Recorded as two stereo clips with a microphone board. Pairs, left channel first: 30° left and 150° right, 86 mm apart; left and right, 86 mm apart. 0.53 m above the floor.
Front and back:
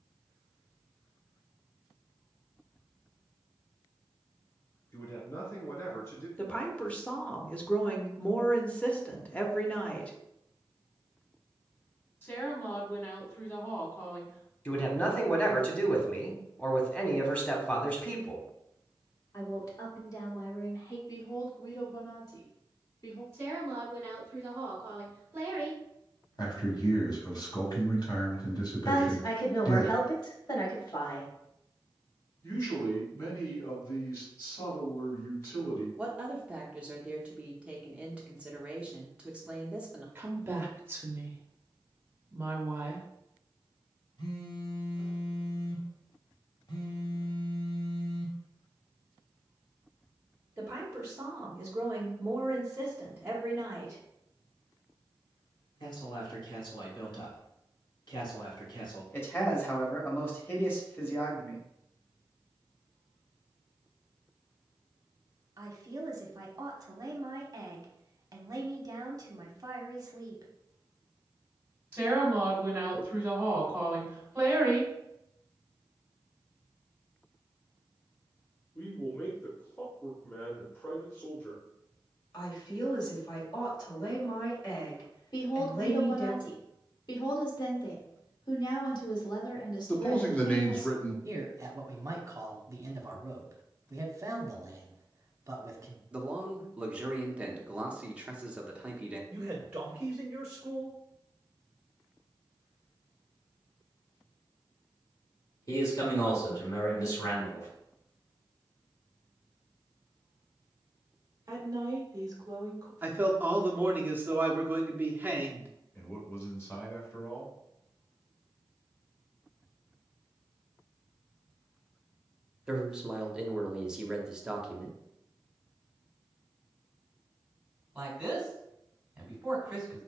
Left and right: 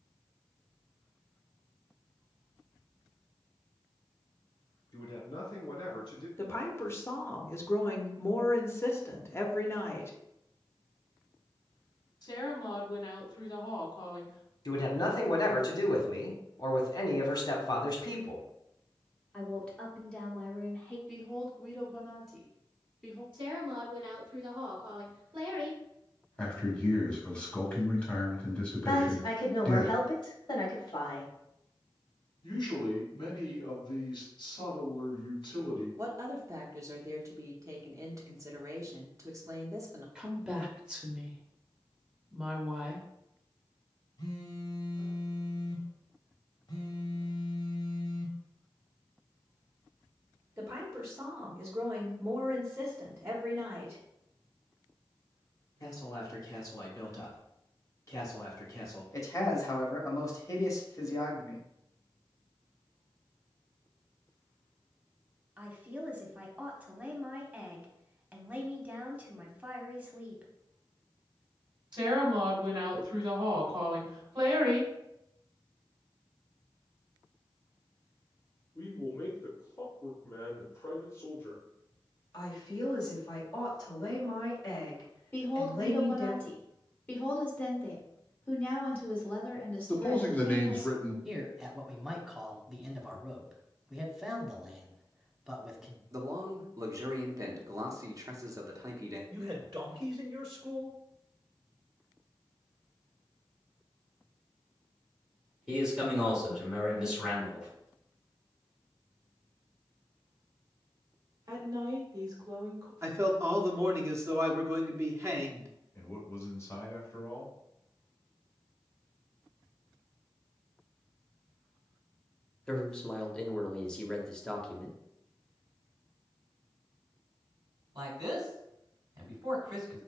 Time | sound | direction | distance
4.9 | a man speaking | 80° left | 1.8 m
6.4 | a woman speaking | 90° left | 0.7 m
12.2 | a woman speaking | 85° left | 1.2 m
14.7 | a man speaking | 95° left | 1.0 m
19.3 | a woman speaking | 15° left | 1.4 m
21.1 | a woman speaking | 5° left | 1.1 m
23.3 | a woman speaking | 85° right | 1.5 m
26.4 | a man speaking | 15° left | 1.7 m
28.9 | a woman speaking | 60° left | 2 m
32.4 | a man speaking | 65° left | 2.5 m
36.0 | a woman speaking | 85° right | 0.9 m
40.1 | a woman speaking | 155° right | 0.7 m
44.2 | a phone buzzing | 50° left | 1.1 m
50.6 | a woman speaking | 105° right | 1.4 m
55.8 | a man speaking | 45° left | 1.9 m
59.1 | a man speaking | 80° left | 1.1 m
65.6 | a woman speaking | 155° right | 0.9 m
71.9 | a woman speaking | 80° right | 2.0 m
78.8 | a man speaking | 75° left | 0.9 m
82.3 | a woman speaking | 60° left | 2 m
85.3 | a woman speaking | 20° left | 1.4 m
89.9 | a man speaking | 65° left | 0.9 m
91.2 | a man speaking | 170° right | 0.9 m
96.1 | a man speaking | 85° right | 0.8 m
99.3 | a man speaking | 90° right | 1.7 m
105.7 | a man speaking | 5° left | 1.4 m
111.5 | a woman speaking | 115° right | 1.4 m
113.0 | a man speaking | 105° right | 0.7 m
116.0 | a man speaking | 65° left | 1.3 m
122.7 | a man speaking | 150° left | 0.7 m
128.0 | a man speaking | 80° right | 2 m